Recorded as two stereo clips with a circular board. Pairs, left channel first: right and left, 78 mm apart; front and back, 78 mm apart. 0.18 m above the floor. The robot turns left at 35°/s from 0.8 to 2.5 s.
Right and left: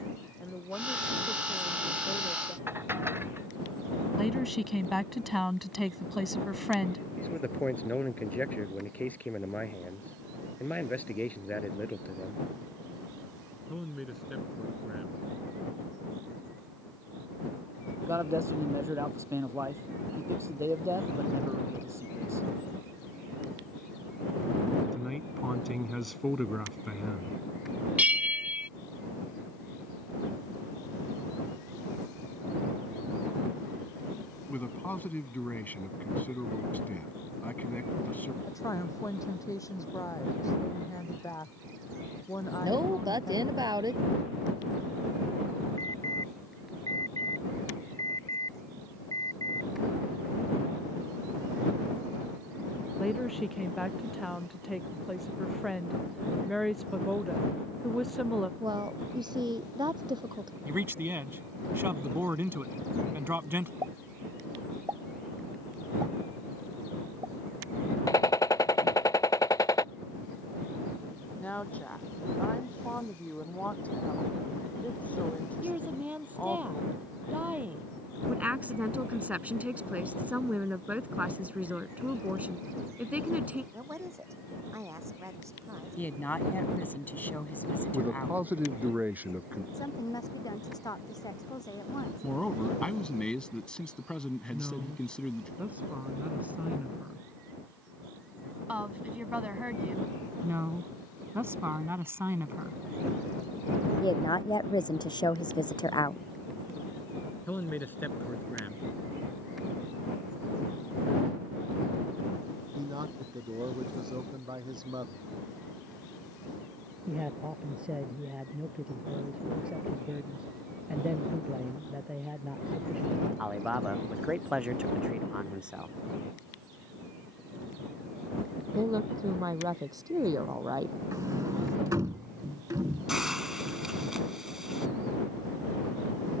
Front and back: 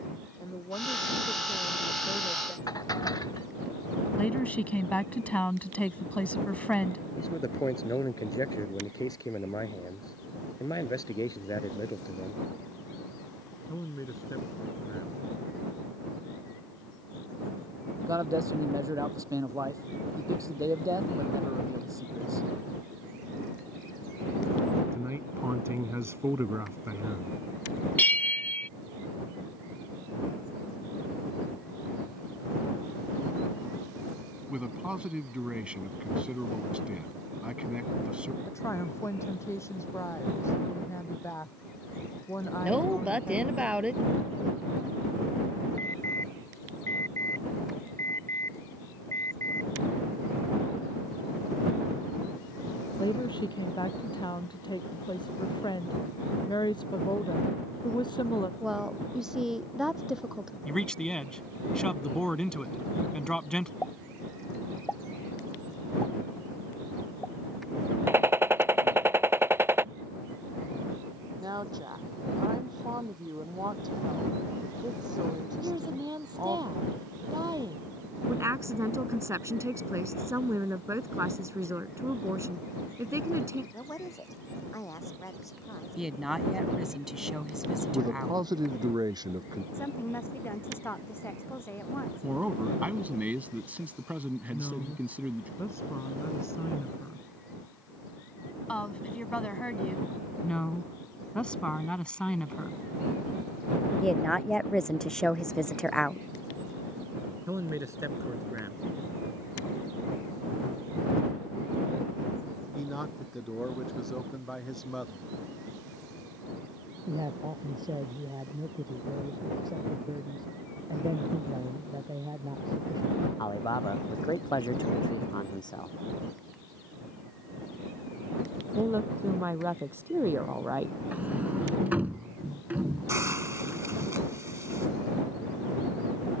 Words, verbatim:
and the wonder she performed was fatal to Abby. Later, she came back to town to take the place of her friend. These were the points known and conjectured when the case came into my hands, and my investigations added little to them. Helen made a step towards Graham. The god of destiny measured out the span of life. He fixed the day of death, but never revealed his secrets. The night haunting has photographed Diane. With a positive duration of considerable extent, I connect with the circle. A triumph when temptation's bride is slowly handed back. One eye. No, but then about it. Later, she came back to town to take the place of her friend, Mary Svoboda, who was similar. Well, you see, that's difficult. He reached the edge, shoved the board into it, and dropped gently. Now, Jack, I'm fond of you and want to help. It's so interesting. Here's a man stabbed, dying. When accidental conception takes place, some women of both classes resort to abortion. If they can attain... Well, what is it? I asked, rather surprised. He had not yet risen to show his visitor With a out. positive duration of... Con Something must be done to stop this expose at once. Moreover, I was amazed that since the president had no, said he considered the... Thus far, not a sign of her. Of if your brother heard you. No. Thus far, not a sign of her. He had not yet risen to show his visitor out. Helen made a step towards Graham. He knocked at the door, which was opened by his mother. He had often said he had no pity for those who accepted burden, and then complained that they had not sufficient. Ali Baba, with great pleasure, took the treat upon himself. They looked through my rough exterior, all right.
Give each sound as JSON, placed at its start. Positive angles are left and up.
{"t": 0.4, "sound": "a woman speaking", "azimuth_deg": -20}
{"t": 2.7, "sound": "dishes clattering", "azimuth_deg": 35}
{"t": 4.2, "sound": "a woman speaking", "azimuth_deg": 5}
{"t": 7.2, "sound": "a man speaking", "azimuth_deg": -25}
{"t": 13.7, "sound": "a man speaking", "azimuth_deg": 0}
{"t": 18.1, "sound": "a man speaking", "azimuth_deg": 140}
{"t": 24.9, "sound": "a man speaking", "azimuth_deg": 180}
{"t": 28.0, "sound": "a bell", "azimuth_deg": 40}
{"t": 34.5, "sound": "a man speaking", "azimuth_deg": -120}
{"t": 38.4, "sound": "a woman speaking", "azimuth_deg": -50}
{"t": 42.6, "sound": "a woman speaking", "azimuth_deg": 105}
{"t": 45.8, "sound": "an alarm", "azimuth_deg": -55}
{"t": 53.0, "sound": "a woman speaking", "azimuth_deg": 0}
{"t": 58.6, "sound": "a woman speaking", "azimuth_deg": 100}
{"t": 60.6, "sound": "a man speaking", "azimuth_deg": 70}
{"t": 63.8, "sound": "a pop", "azimuth_deg": 70}
{"t": 68.1, "sound": "a gunshot", "azimuth_deg": -125}
{"t": 71.4, "sound": "a woman speaking", "azimuth_deg": -160}
{"t": 75.6, "sound": "a woman speaking", "azimuth_deg": 160}
{"t": 78.3, "sound": "a woman speaking", "azimuth_deg": 155}
{"t": 83.7, "sound": "a woman speaking", "azimuth_deg": 45}
{"t": 86.0, "sound": "a woman speaking", "azimuth_deg": -105}
{"t": 87.9, "sound": "a man speaking", "azimuth_deg": 160}
{"t": 89.7, "sound": "a woman speaking", "azimuth_deg": -60}
{"t": 92.2, "sound": "a man speaking", "azimuth_deg": -150}
{"t": 94.5, "sound": "a woman speaking", "azimuth_deg": 30}
{"t": 98.7, "sound": "a woman speaking", "azimuth_deg": 50}
{"t": 100.4, "sound": "a woman speaking", "azimuth_deg": 65}
{"t": 104.0, "sound": "a woman speaking", "azimuth_deg": -80}
{"t": 107.5, "sound": "a man speaking", "azimuth_deg": -145}
{"t": 112.8, "sound": "a man speaking", "azimuth_deg": 85}
{"t": 117.1, "sound": "a man speaking", "azimuth_deg": 165}
{"t": 123.4, "sound": "a man speaking", "azimuth_deg": 15}
{"t": 128.8, "sound": "a woman speaking", "azimuth_deg": 125}
{"t": 131.1, "sound": "a sliding door", "azimuth_deg": 115}
{"t": 133.1, "sound": "a hiss", "azimuth_deg": 170}